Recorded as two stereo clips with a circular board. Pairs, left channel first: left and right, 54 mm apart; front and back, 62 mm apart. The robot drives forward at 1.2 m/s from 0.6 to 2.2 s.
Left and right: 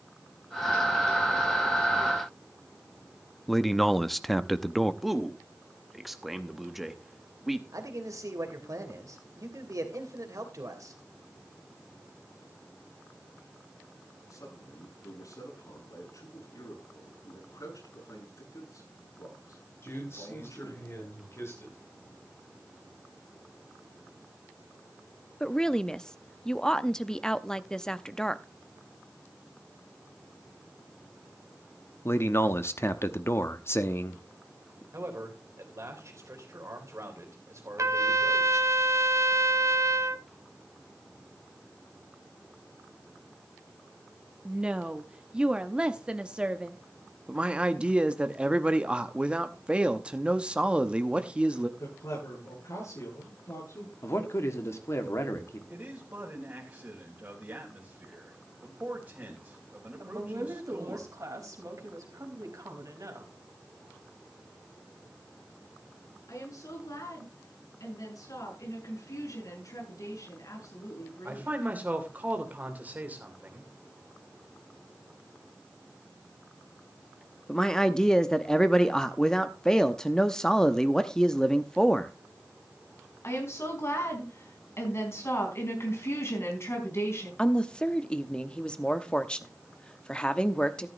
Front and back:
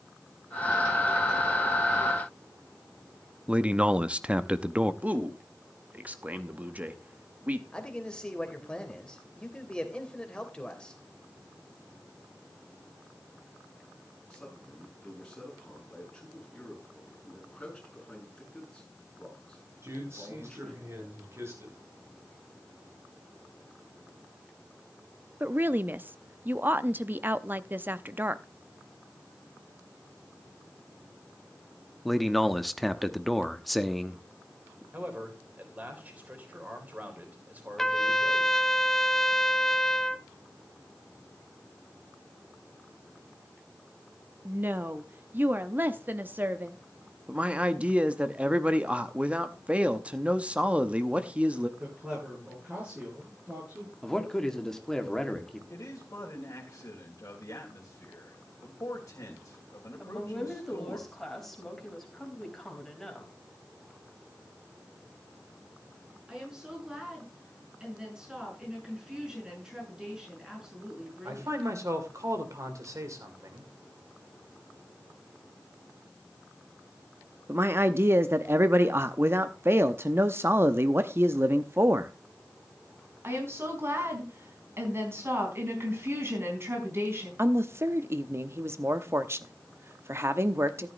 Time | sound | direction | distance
3.5 | a man speaking | 175° left | 0.5 m
5.0 | a man speaking | 175° right | 1.0 m
7.7 | a man speaking | 75° right | 2.5 m
14.3 | a man speaking | 75° left | 7 m
19.8 | a man speaking | 130° left | 8.5 m
25.4 | a woman speaking | 160° left | 0.5 m
32.0 | a man speaking | 90° left | 0.9 m
34.9 | a man speaking | 120° right | 3.5 m
37.8 | a trumpet | 80° right | 0.7 m
44.5 | a woman speaking | 150° right | 0.8 m
47.3 | a man speaking | 135° right | 0.8 m
51.8 | a man speaking | 115° left | 8 m
54.0 | a man speaking | 80° left | 1.7 m
55.7 | a man speaking | 40° right | 3 m
60.0 | a woman speaking | 85° right | 4 m
66.3 | a woman speaking | 100° left | 6.5 m
71.2 | a man speaking | 150° right | 2.5 m
77.5 | a man speaking | 165° left | 0.6 m
83.2 | a woman speaking | 130° left | 4.5 m
87.4 | a woman speaking | 155° left | 0.9 m